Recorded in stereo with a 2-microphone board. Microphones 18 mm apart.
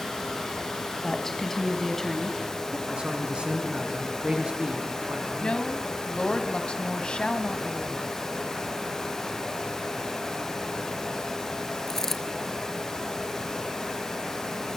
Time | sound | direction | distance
1.0 | a woman speaking | 25° left (ahead or behind) | 2.5 m
2.9 | a man speaking | 75° right (ahead or behind) | 5 m
5.4 | a woman speaking | 70° left (ahead or behind) | 2.5 m
11.9 | a dropped coin | 25° left (ahead or behind) | 1.7 m